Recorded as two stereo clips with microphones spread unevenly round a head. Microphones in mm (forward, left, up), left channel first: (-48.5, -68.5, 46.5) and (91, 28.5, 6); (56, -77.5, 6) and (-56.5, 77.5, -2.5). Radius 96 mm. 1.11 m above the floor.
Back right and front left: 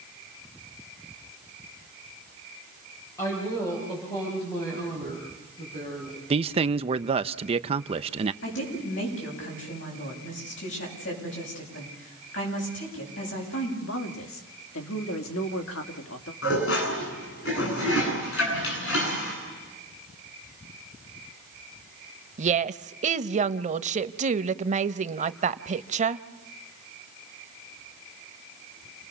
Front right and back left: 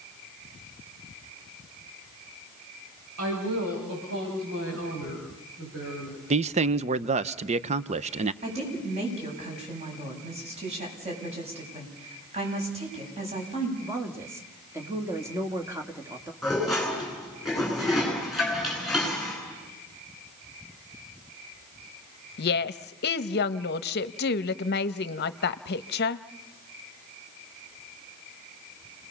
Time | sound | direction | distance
3.2 | a woman speaking | 140° left | 7.5 m
6.3 | a man speaking | 75° left | 0.7 m
8.4 | a woman speaking | 175° right | 9 m
13.8 | a woman speaking | 160° right | 2.5 m
16.4 | dishes clattering | 145° right | 9 m
22.4 | a woman speaking | 15° right | 0.9 m